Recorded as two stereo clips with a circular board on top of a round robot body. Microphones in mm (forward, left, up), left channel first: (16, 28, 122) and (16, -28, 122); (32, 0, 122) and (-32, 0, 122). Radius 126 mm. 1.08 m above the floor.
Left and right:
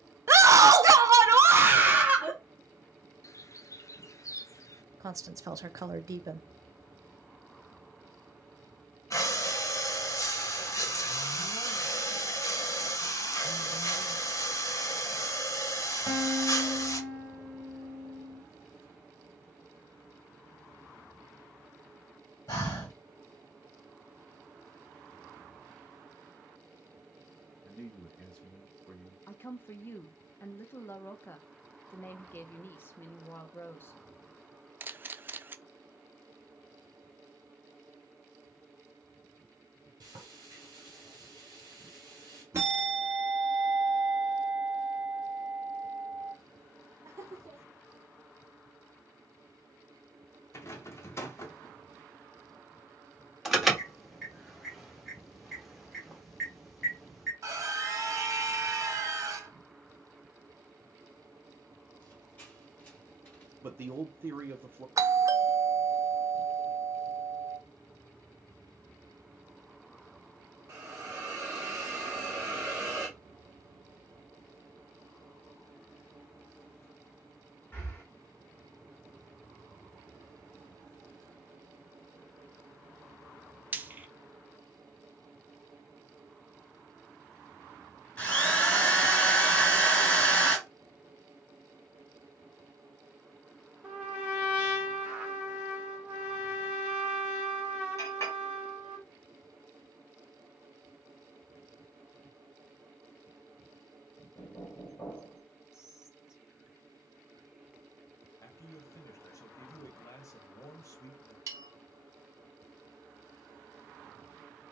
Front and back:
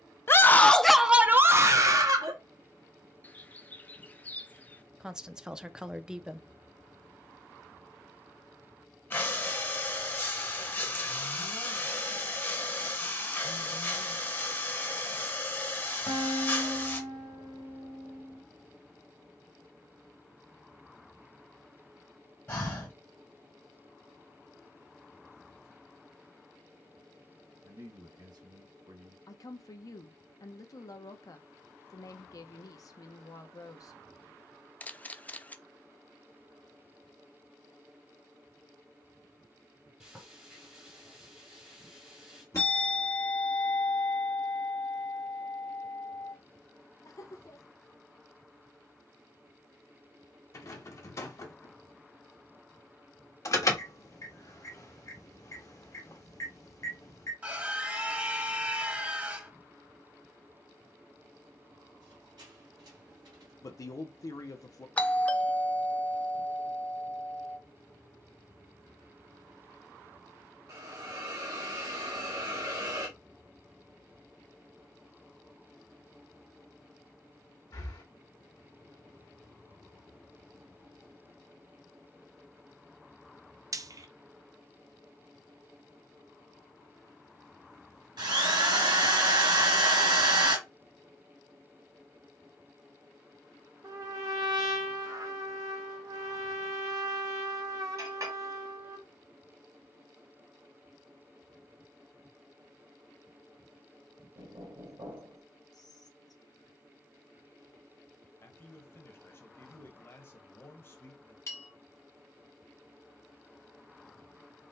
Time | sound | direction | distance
0.3 | a scream | 50° right | 0.7 m
3.2 | a bird | 65° left | 0.5 m
5.0 | a woman speaking | 100° right | 0.5 m
9.1 | breathing | 60° left | 1.0 m
16.1 | a guitar | 30° right | 1.0 m
22.5 | breathing | 55° left | 1.3 m
27.6 | a man speaking | 165° left | 2.0 m
29.3 | a woman speaking | 35° left | 0.6 m
34.8 | a camera shutter | 55° right | 0.5 m
40.0 | frying | 100° right | 1.1 m
42.5 | a bell | 50° right | 0.5 m
47.0 | laughter | 45° right | 0.7 m
50.5 | a rattle | 45° left | 0.9 m
53.5 | an alarm | straight ahead | 1.7 m
57.4 | a scream | 115° right | 1.1 m
62.0 | a squeak | 160° left | 1.6 m
63.6 | a man speaking | 35° right | 0.6 m
65.0 | a doorbell | 70° right | 0.8 m
70.7 | a hiss | 145° right | 0.9 m
77.7 | breathing | 35° left | 1.3 m
83.7 | frying | 150° right | 0.5 m
88.2 | a drill | 165° left | 2 m
93.8 | a trumpet | 160° right | 1.6 m
98.0 | a clink | 135° left | 1.1 m
104.3 | knocking | 150° left | 1.1 m
105.7 | whispering | 10° right | 1.3 m
108.4 | a man speaking | 55° left | 1.0 m
111.5 | a bell | 50° right | 0.7 m